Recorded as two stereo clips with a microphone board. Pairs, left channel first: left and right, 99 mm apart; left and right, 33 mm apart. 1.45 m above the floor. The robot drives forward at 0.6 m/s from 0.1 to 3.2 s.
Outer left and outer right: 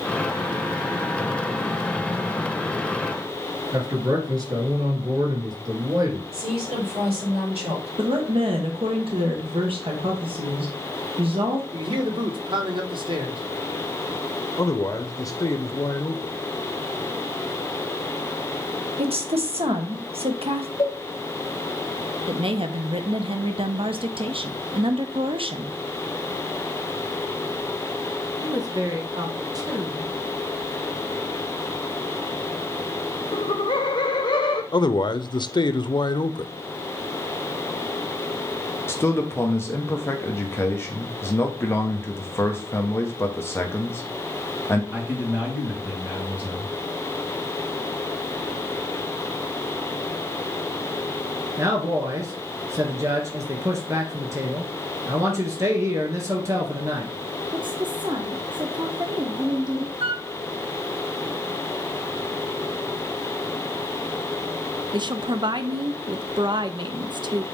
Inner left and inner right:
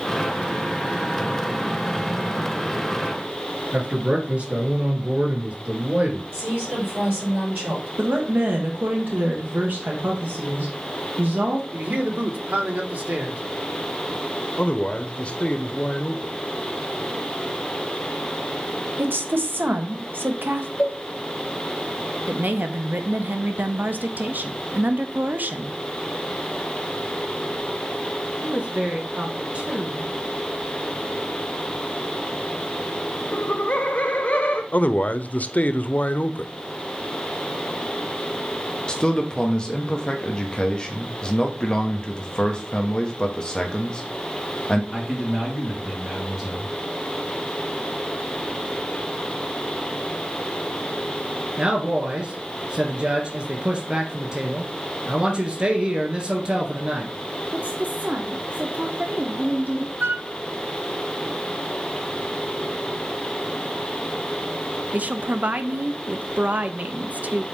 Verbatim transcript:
After breakfast, I went on board and was delighted. Seasoned fries and lamb chop. But let men, according to their diverse hypotheses, resolve... You hear the boots pounding up the stairs. Otherwise, the stage is wide open. It's the sun, said Catherine. It may have been written at Henry Dunbar's dictation and under coercion. It was very opportune. Otherwise, the state is wide open. Stood upon his imperfect education, as not belonging to the first families but the seconds, and I can deny you nothing, mademoiselle. Now, boys, said the judge as they pushed back from the table, I want you to stay here in this hotel for the night. It's the sun, said Catherine, and indeed. They shall provide me with bridesmaids to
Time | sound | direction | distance
3.7 | a man speaking | 45° right (ahead or behind) | 2.5 m
6.3 | a woman speaking | 90° right | 5 m
8.0 | a woman speaking | 65° right (ahead or behind) | 1.4 m
11.7 | a man speaking | 55° right (ahead or behind) | 1.1 m
14.6 | a man speaking | 35° left (ahead or behind) | 0.6 m
19.0 | a woman speaking | 80° right | 1.0 m
20.8 | a cowbell | 45° left (ahead or behind) | 1.6 m
22.3 | a woman speaking | 65° right (ahead or behind) | 0.6 m
28.4 | a woman speaking | 40° right (ahead or behind) | 1.4 m
33.3 | laughter | 55° left (ahead or behind) | 0.6 m
34.7 | a man speaking | 50° left (ahead or behind) | 0.5 m
38.9 | a man speaking | 25° left (ahead or behind) | 1.1 m
44.9 | a man speaking | 15° right (ahead or behind) | 2.5 m
51.6 | a man speaking | 35° right (ahead or behind) | 2 m
57.5 | a woman speaking | 55° right (ahead or behind) | 0.9 m
60.0 | a flute | 80° right | 1.0 m
64.9 | a woman speaking | 50° right (ahead or behind) | 0.5 m